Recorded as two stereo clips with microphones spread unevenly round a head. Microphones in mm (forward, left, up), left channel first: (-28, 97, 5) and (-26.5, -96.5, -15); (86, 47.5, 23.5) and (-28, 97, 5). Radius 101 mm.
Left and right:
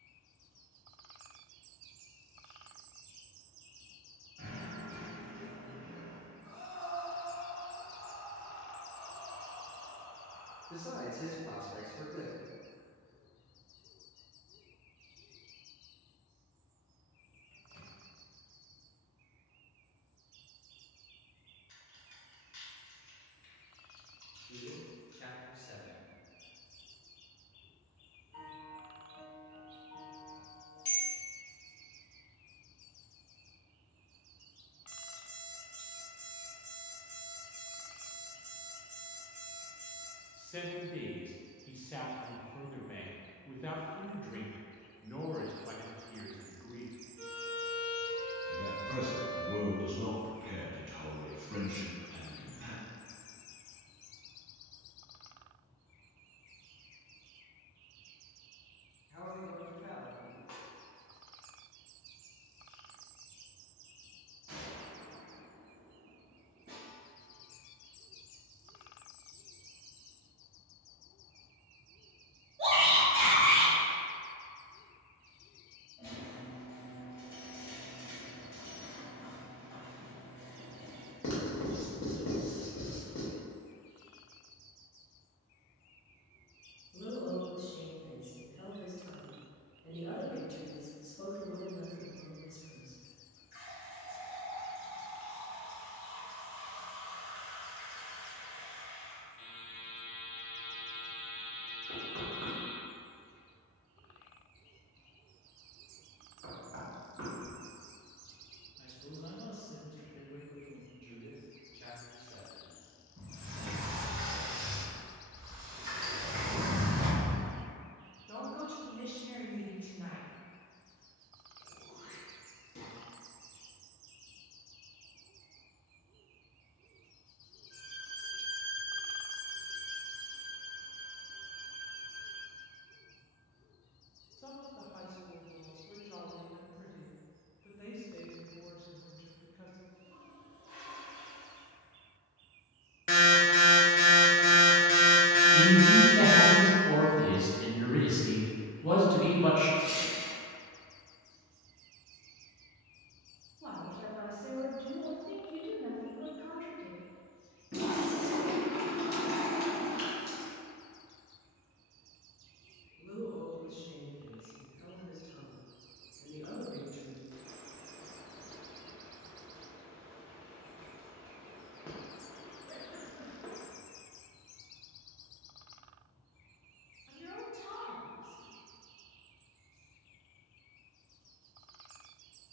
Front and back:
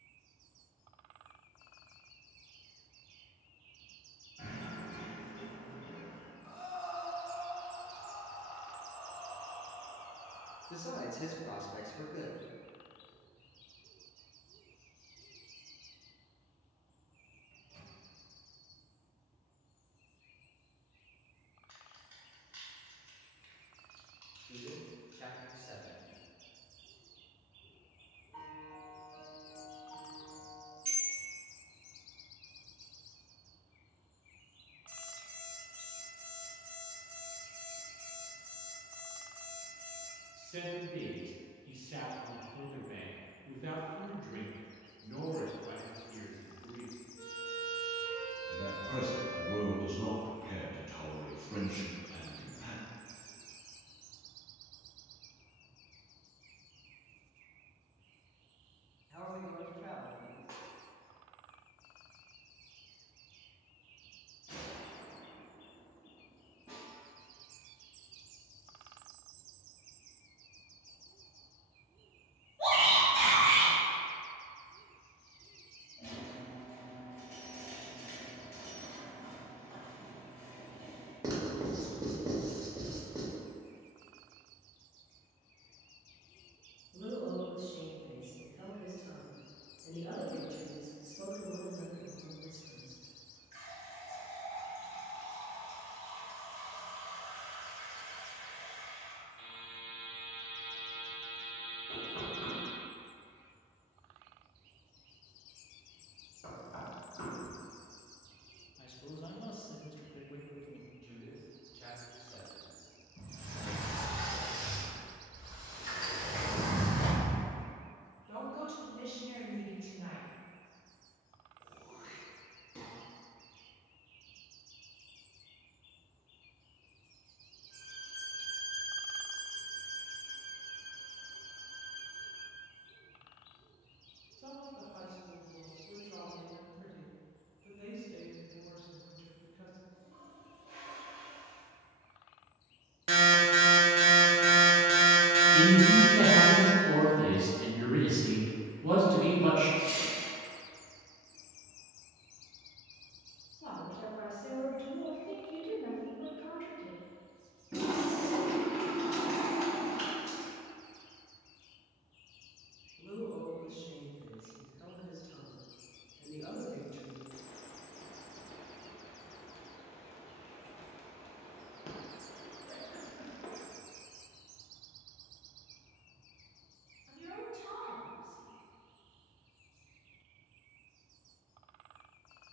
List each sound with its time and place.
4.4 s knocking: 35° right, 0.7 m
6.4 s breathing: 75° left, 1.0 m
10.7 s a man speaking: 10° left, 0.5 m
17.5 s a microwave: 145° left, 0.6 m
21.7 s a crack: 80° left, 0.9 m
24.4 s a man speaking: 105° left, 0.8 m
28.3 s a piano: 45° left, 0.8 m
30.9 s a bell: 170° left, 1.4 m
34.9 s an alarm clock: 115° right, 1.3 m
40.4 s a man speaking: 175° left, 0.6 m
47.2 s a violin: 35° left, 0.8 m
48.5 s a man speaking: 120° right, 1.4 m
59.1 s a man speaking: 65° left, 1.1 m
60.5 s a snare drum: 90° left, 0.7 m
64.5 s a gunshot: 70° right, 0.6 m
66.7 s a snare drum: 120° right, 1.4 m
72.6 s a shout: 135° right, 0.9 m
76.0 s a squeak: 35° left, 1.3 m
81.2 s writing: 90° left, 0.8 m
86.9 s a woman speaking: 145° left, 1.0 m
93.5 s a running tap: 5° right, 0.9 m
99.4 s a buzzer: 135° left, 0.6 m
101.9 s knocking: 45° right, 1.0 m
108.8 s a man speaking: 30° left, 0.5 m
111.0 s a man speaking: 120° right, 1.2 m
113.2 s a sliding door: 40° right, 1.0 m
118.3 s a woman speaking: 175° left, 0.9 m
121.6 s throat clearing: 65° left, 0.7 m
127.7 s a violin: 35° right, 1.2 m
134.4 s a woman speaking: 170° left, 0.6 m
139.9 s a toilet flushing: 175° right, 1.2 m
143.1 s an alarm: 140° left, 0.6 m
145.5 s a man speaking: 145° left, 1.0 m
149.8 s a rattle: 25° right, 1.2 m
153.6 s a woman speaking: 10° right, 0.6 m
157.7 s a splash: 120° right, 1.4 m
163.0 s a woman speaking: 60° left, 1.0 m
167.3 s a pop: 10° left, 0.5 m
172.7 s a giggle: 175° right, 0.7 m
177.1 s a woman speaking: 165° left, 0.7 m